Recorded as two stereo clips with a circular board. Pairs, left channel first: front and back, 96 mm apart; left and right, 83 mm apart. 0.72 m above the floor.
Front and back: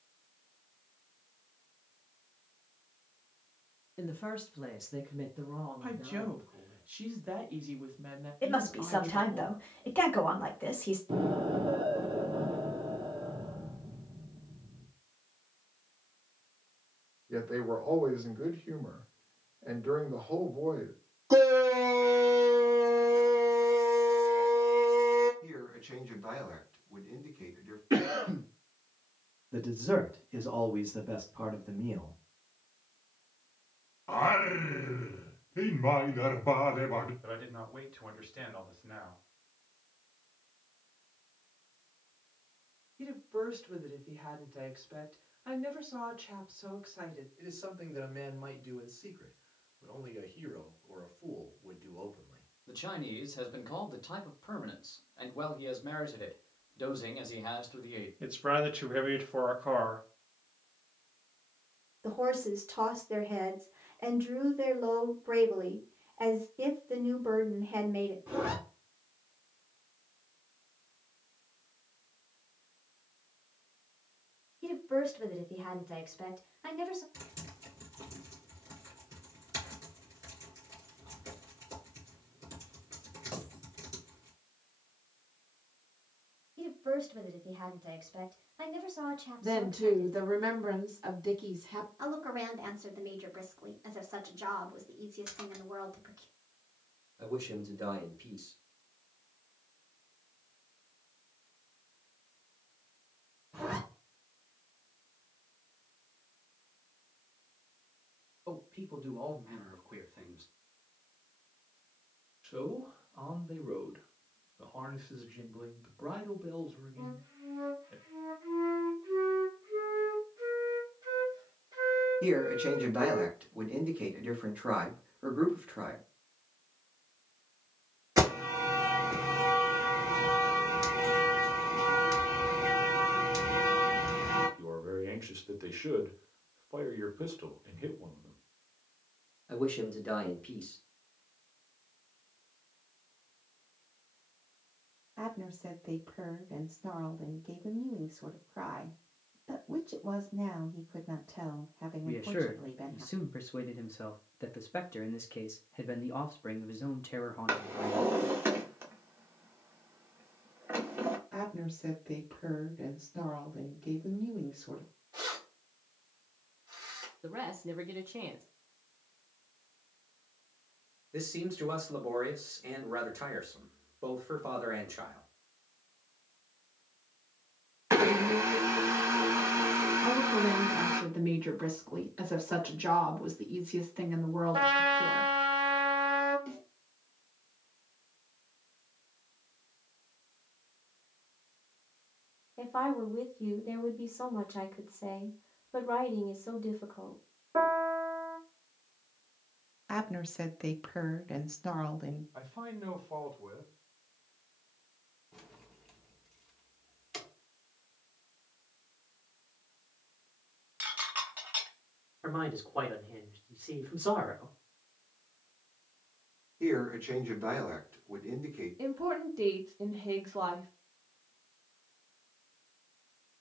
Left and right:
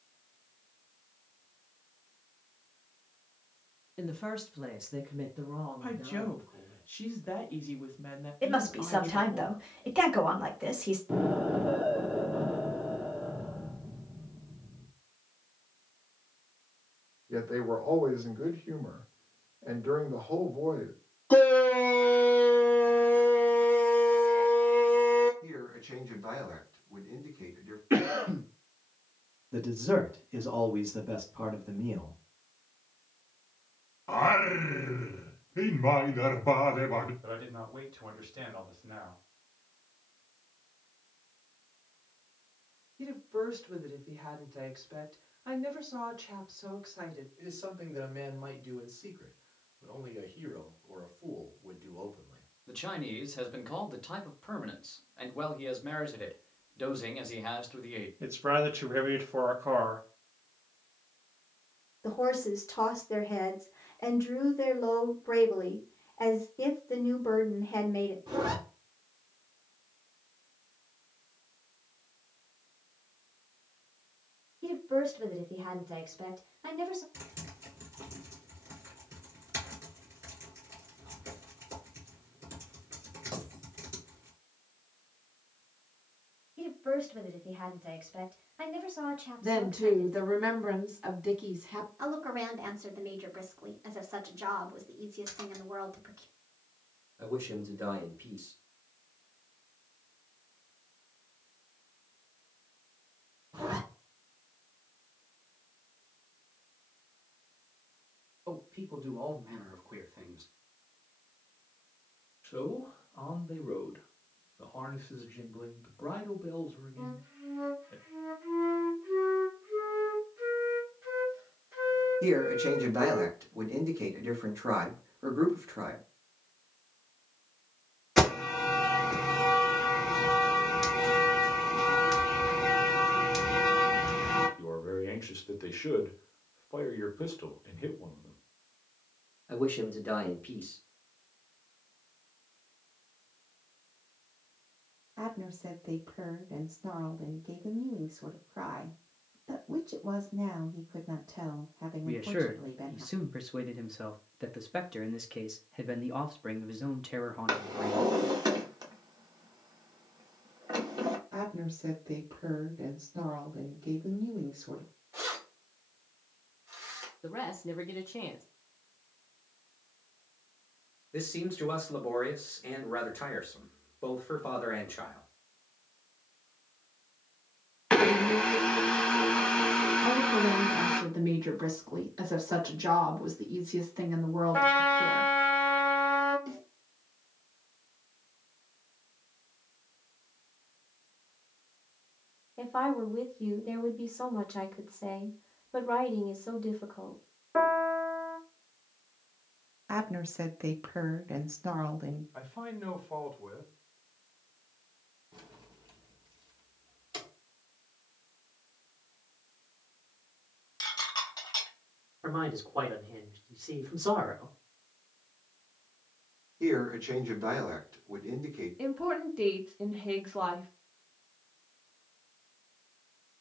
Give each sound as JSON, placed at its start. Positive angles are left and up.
{"t": 4.0, "sound": "a woman speaking", "azimuth_deg": 25, "distance_m": 0.7}
{"t": 5.8, "sound": "a woman speaking", "azimuth_deg": 125, "distance_m": 0.9}
{"t": 8.4, "sound": "a woman speaking", "azimuth_deg": -35, "distance_m": 1.0}
{"t": 11.1, "sound": "an explosion", "azimuth_deg": -160, "distance_m": 0.8}
{"t": 17.3, "sound": "a man speaking", "azimuth_deg": -110, "distance_m": 1.9}
{"t": 21.3, "sound": "a shout", "azimuth_deg": 145, "distance_m": 0.7}
{"t": 25.4, "sound": "a man speaking", "azimuth_deg": -105, "distance_m": 2.5}
{"t": 27.9, "sound": "a cough", "azimuth_deg": -140, "distance_m": 2.0}
{"t": 29.5, "sound": "a man speaking", "azimuth_deg": -125, "distance_m": 1.0}
{"t": 34.1, "sound": "singing", "azimuth_deg": 50, "distance_m": 0.6}
{"t": 37.2, "sound": "a man speaking", "azimuth_deg": -100, "distance_m": 2.0}
{"t": 43.0, "sound": "a woman speaking", "azimuth_deg": -110, "distance_m": 2.0}
{"t": 47.4, "sound": "a man speaking", "azimuth_deg": -130, "distance_m": 2.0}
{"t": 52.7, "sound": "a man speaking", "azimuth_deg": 10, "distance_m": 0.9}
{"t": 58.2, "sound": "a man speaking", "azimuth_deg": -110, "distance_m": 0.9}
{"t": 62.0, "sound": "a woman speaking", "azimuth_deg": 125, "distance_m": 1.0}
{"t": 68.3, "sound": "a zipper", "azimuth_deg": -110, "distance_m": 1.7}
{"t": 74.6, "sound": "a woman speaking", "azimuth_deg": -100, "distance_m": 2.5}
{"t": 77.1, "sound": "typing on a keyboard", "azimuth_deg": -135, "distance_m": 2.5}
{"t": 83.3, "sound": "a dropped coin", "azimuth_deg": -100, "distance_m": 2.0}
{"t": 86.6, "sound": "a woman speaking", "azimuth_deg": -155, "distance_m": 1.4}
{"t": 89.4, "sound": "a woman speaking", "azimuth_deg": -155, "distance_m": 1.6}
{"t": 92.0, "sound": "a woman speaking", "azimuth_deg": -130, "distance_m": 1.4}
{"t": 95.3, "sound": "a splash", "azimuth_deg": -100, "distance_m": 0.9}
{"t": 97.2, "sound": "a man speaking", "azimuth_deg": -135, "distance_m": 2.0}
{"t": 103.5, "sound": "a zipper", "azimuth_deg": -100, "distance_m": 2.5}
{"t": 108.5, "sound": "a man speaking", "azimuth_deg": -120, "distance_m": 2.5}
{"t": 112.4, "sound": "a man speaking", "azimuth_deg": 105, "distance_m": 1.2}
{"t": 117.0, "sound": "a flute", "azimuth_deg": -145, "distance_m": 1.2}
{"t": 122.2, "sound": "a man speaking", "azimuth_deg": -110, "distance_m": 1.2}
{"t": 128.2, "sound": "an alarm", "azimuth_deg": -175, "distance_m": 1.6}
{"t": 134.6, "sound": "a man speaking", "azimuth_deg": 130, "distance_m": 1.0}
{"t": 139.5, "sound": "a man speaking", "azimuth_deg": 55, "distance_m": 0.9}
{"t": 145.2, "sound": "a woman speaking", "azimuth_deg": -110, "distance_m": 2.5}
{"t": 152.1, "sound": "a man speaking", "azimuth_deg": -10, "distance_m": 0.5}
{"t": 157.5, "sound": "a drawer", "azimuth_deg": -115, "distance_m": 0.7}
{"t": 161.3, "sound": "a woman speaking", "azimuth_deg": -95, "distance_m": 2.5}
{"t": 165.1, "sound": "keys jangling", "azimuth_deg": -140, "distance_m": 1.2}
{"t": 167.2, "sound": "a man speaking", "azimuth_deg": 130, "distance_m": 0.7}
{"t": 171.1, "sound": "a man speaking", "azimuth_deg": 140, "distance_m": 1.1}
{"t": 177.9, "sound": "a blender", "azimuth_deg": 160, "distance_m": 0.6}
{"t": 180.0, "sound": "a woman speaking", "azimuth_deg": -110, "distance_m": 2.5}
{"t": 184.5, "sound": "a trumpet", "azimuth_deg": 160, "distance_m": 0.7}
{"t": 186.5, "sound": "a snare drum", "azimuth_deg": -75, "distance_m": 1.4}
{"t": 192.6, "sound": "a woman speaking", "azimuth_deg": 30, "distance_m": 1.1}
{"t": 197.5, "sound": "a piano", "azimuth_deg": -155, "distance_m": 1.1}
{"t": 199.9, "sound": "a woman speaking", "azimuth_deg": -80, "distance_m": 0.5}
{"t": 202.3, "sound": "a man speaking", "azimuth_deg": -155, "distance_m": 1.2}
{"t": 205.3, "sound": "keys jangling", "azimuth_deg": -85, "distance_m": 0.9}
{"t": 210.8, "sound": "dishes clattering", "azimuth_deg": 110, "distance_m": 0.7}
{"t": 212.2, "sound": "a man speaking", "azimuth_deg": -110, "distance_m": 1.7}
{"t": 216.6, "sound": "a man speaking", "azimuth_deg": -120, "distance_m": 1.7}
{"t": 218.8, "sound": "a woman speaking", "azimuth_deg": -155, "distance_m": 1.0}